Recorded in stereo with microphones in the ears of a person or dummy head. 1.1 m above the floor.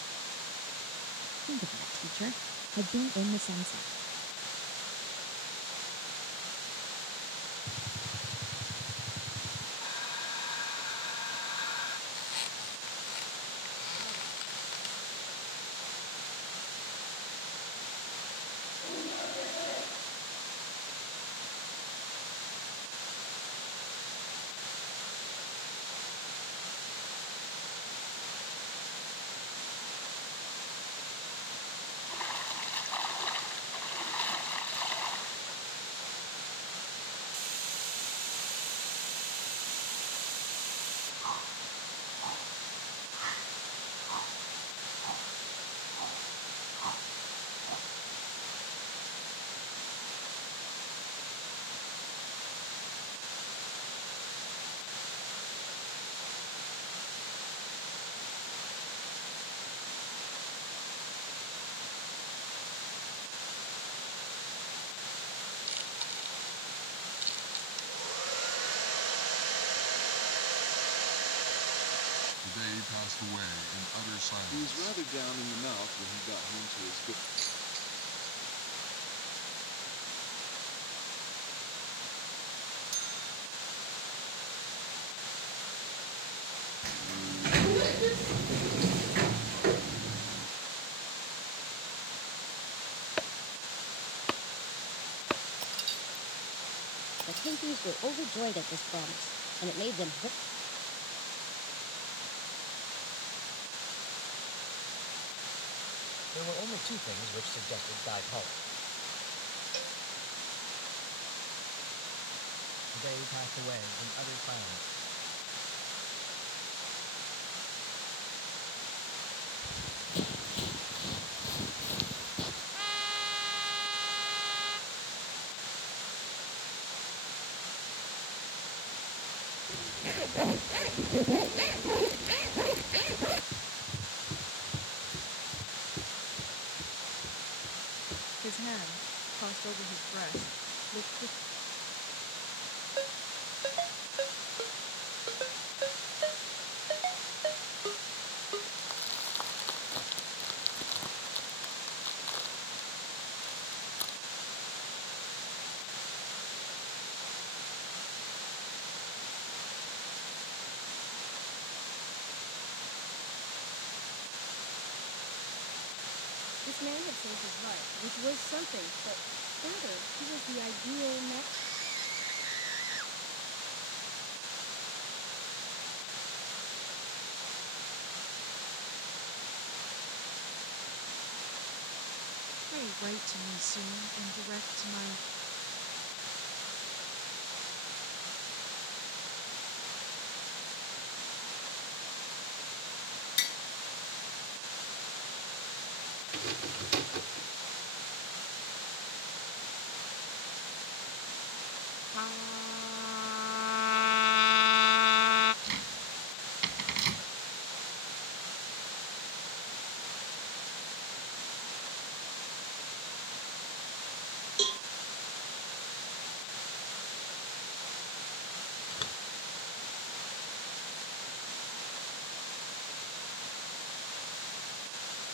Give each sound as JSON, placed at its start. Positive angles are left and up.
{"t": 1.5, "sound": "a woman speaking", "side_deg": -50}
{"t": 7.7, "sound": "a gunshot", "side_deg": -10}
{"t": 9.8, "sound": "breathing", "side_deg": 30}
{"t": 12.1, "sound": "a squeak", "side_deg": 40}
{"t": 18.8, "sound": "a shout", "side_deg": 35}
{"t": 32.0, "sound": "a splash", "side_deg": 10}
{"t": 37.3, "sound": "frying", "side_deg": -45}
{"t": 41.2, "sound": "a whoosh", "side_deg": -70}
{"t": 65.7, "sound": "chewing", "side_deg": -5}
{"t": 67.8, "sound": "a hair dryer", "side_deg": -75}
{"t": 72.4, "sound": "a man speaking", "side_deg": -85}
{"t": 74.5, "sound": "a man speaking", "side_deg": 50}
{"t": 77.2, "sound": "keys jangling", "side_deg": -65}
{"t": 82.9, "sound": "a bell", "side_deg": -55}
{"t": 86.8, "sound": "a sliding door", "side_deg": -45}
{"t": 93.2, "sound": "chopping", "side_deg": 0}
{"t": 95.6, "sound": "breaking glass", "side_deg": -35}
{"t": 97.3, "sound": "a woman speaking", "side_deg": 30}
{"t": 106.3, "sound": "a man speaking", "side_deg": 30}
{"t": 109.7, "sound": "a cowbell", "side_deg": -80}
{"t": 112.9, "sound": "a man speaking", "side_deg": -60}
{"t": 119.6, "sound": "running footsteps", "side_deg": 50}
{"t": 122.7, "sound": "a trumpet", "side_deg": 0}
{"t": 129.7, "sound": "a zipper", "side_deg": -5}
{"t": 133.5, "sound": "running footsteps", "side_deg": -15}
{"t": 138.4, "sound": "a woman speaking", "side_deg": 55}
{"t": 140.3, "sound": "knocking", "side_deg": 45}
{"t": 143.0, "sound": "a ringtone", "side_deg": -15}
{"t": 148.8, "sound": "crumpling", "side_deg": 15}
{"t": 166.7, "sound": "a woman speaking", "side_deg": -55}
{"t": 171.5, "sound": "a scream", "side_deg": -75}
{"t": 182.7, "sound": "a woman speaking", "side_deg": -60}
{"t": 193.4, "sound": "tapping", "side_deg": 55}
{"t": 196.3, "sound": "a rattle", "side_deg": -55}
{"t": 202.1, "sound": "a trumpet", "side_deg": 65}
{"t": 205.6, "sound": "a cupboard door", "side_deg": -60}
{"t": 214.6, "sound": "a cowbell", "side_deg": -30}
{"t": 218.9, "sound": "a door slam", "side_deg": 30}